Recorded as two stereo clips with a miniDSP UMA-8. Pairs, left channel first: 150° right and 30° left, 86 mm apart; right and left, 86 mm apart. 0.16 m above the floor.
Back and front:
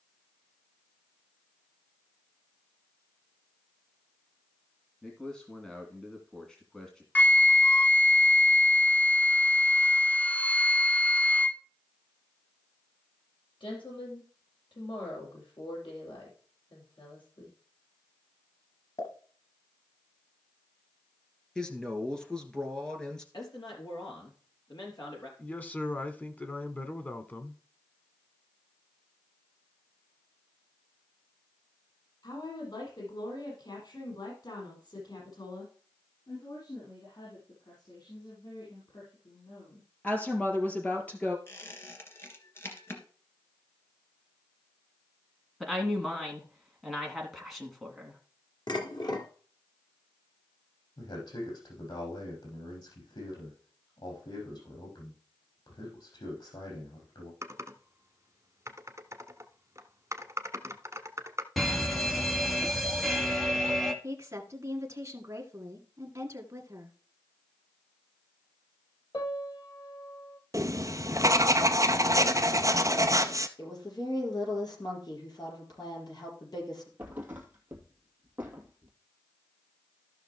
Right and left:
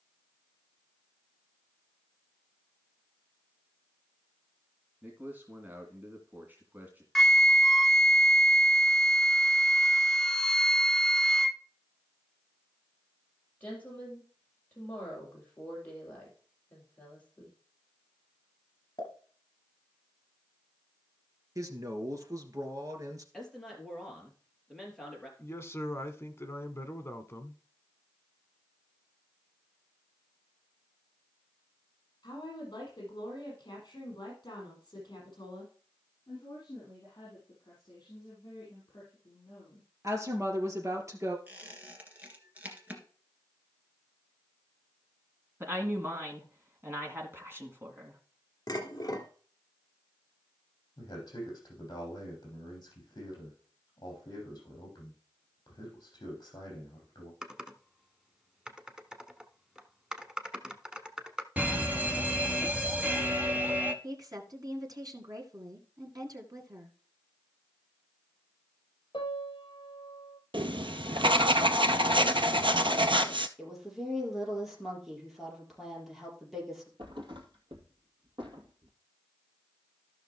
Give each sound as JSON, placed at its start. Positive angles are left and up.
{"t": 5.0, "sound": "a man speaking", "azimuth_deg": 135, "distance_m": 1.9}
{"t": 7.2, "sound": "a flute", "azimuth_deg": -165, "distance_m": 0.7}
{"t": 13.6, "sound": "a woman speaking", "azimuth_deg": -160, "distance_m": 5.5}
{"t": 19.0, "sound": "a pop", "azimuth_deg": -120, "distance_m": 3.0}
{"t": 21.6, "sound": "a man speaking", "azimuth_deg": 130, "distance_m": 2.0}
{"t": 23.3, "sound": "a man speaking", "azimuth_deg": -175, "distance_m": 3.5}
{"t": 25.4, "sound": "a man speaking", "azimuth_deg": -105, "distance_m": 1.2}
{"t": 32.2, "sound": "a woman speaking", "azimuth_deg": -125, "distance_m": 6.5}
{"t": 36.3, "sound": "a woman speaking", "azimuth_deg": -125, "distance_m": 5.0}
{"t": 40.0, "sound": "a woman speaking", "azimuth_deg": 140, "distance_m": 3.0}
{"t": 41.5, "sound": "a squeak", "azimuth_deg": 155, "distance_m": 1.9}
{"t": 45.6, "sound": "a woman speaking", "azimuth_deg": 120, "distance_m": 1.8}
{"t": 48.7, "sound": "dishes clattering", "azimuth_deg": -130, "distance_m": 1.5}
{"t": 51.0, "sound": "a man speaking", "azimuth_deg": -130, "distance_m": 7.0}
{"t": 57.4, "sound": "typing on a keyboard", "azimuth_deg": 15, "distance_m": 0.9}
{"t": 61.6, "sound": "an alarm", "azimuth_deg": 125, "distance_m": 1.4}
{"t": 64.0, "sound": "a woman speaking", "azimuth_deg": 75, "distance_m": 1.9}
{"t": 69.1, "sound": "a piano", "azimuth_deg": -115, "distance_m": 1.8}
{"t": 70.5, "sound": "writing", "azimuth_deg": 80, "distance_m": 0.7}
{"t": 73.6, "sound": "a woman speaking", "azimuth_deg": 180, "distance_m": 4.5}
{"t": 77.0, "sound": "a thud", "azimuth_deg": 100, "distance_m": 2.5}